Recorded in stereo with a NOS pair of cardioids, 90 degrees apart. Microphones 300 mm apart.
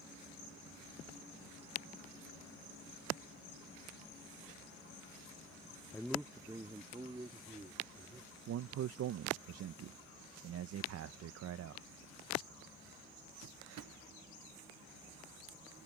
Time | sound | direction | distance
5.9 | a man speaking | 5° left | ?
8.5 | a man speaking | 55° right | ?
13.4 | a drawer | 60° right | ?